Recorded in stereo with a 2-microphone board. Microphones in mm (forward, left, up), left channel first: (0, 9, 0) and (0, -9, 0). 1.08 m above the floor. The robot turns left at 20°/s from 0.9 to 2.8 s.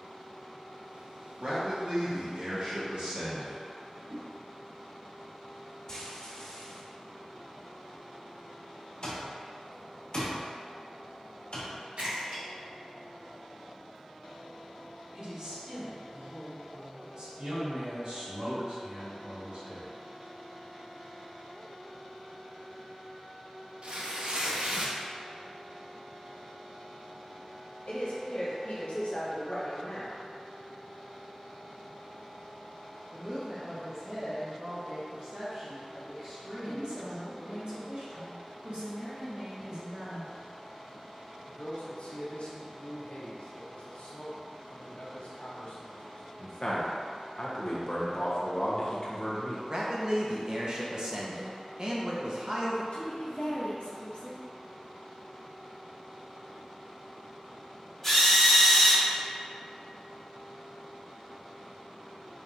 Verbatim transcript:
Rapidly, the airship ascended. It is still the whole world. Young man smote his hand on his head. It is clear that Peters is out of the running now. The movement of his head involved a perception of the extreme. Someone remains a wishbone, whose American name is none. Those that see a distant blue haze, there was the smoke from the Douglas copper smelters. In fact, after we burned off for a while, he converted me. Rapidly, the airship ascended, and when it was high over, to be very exclusive.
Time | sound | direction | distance
1.4 | a man speaking | 75° right (ahead or behind) | 1.0 m
4.1 | a whoosh | 65° right (ahead or behind) | 1.4 m
5.9 | frying | 30° left (ahead or behind) | 1.5 m
9.0 | an alarm clock | 45° left (ahead or behind) | 1.2 m
12.0 | a splash | 70° right (ahead or behind) | 1.9 m
15.1 | a woman speaking | 45° right (ahead or behind) | 1.9 m
17.4 | a man speaking | 55° right (ahead or behind) | 1.9 m
23.8 | tearing paper | 65° right (ahead or behind) | 0.7 m
27.9 | a woman speaking | 70° left (ahead or behind) | 1.1 m
33.1 | a woman speaking | 40° right (ahead or behind) | 0.7 m
36.6 | a woman speaking | 75° right (ahead or behind) | 1.8 m
41.5 | a man speaking | 55° left (ahead or behind) | 0.9 m
46.4 | a man speaking | 35° left (ahead or behind) | 0.8 m
49.7 | a man speaking | 45° right (ahead or behind) | 0.8 m
52.9 | a woman speaking | 60° left (ahead or behind) | 1.0 m
58.0 | a drill | 5° left (ahead or behind) | 1.5 m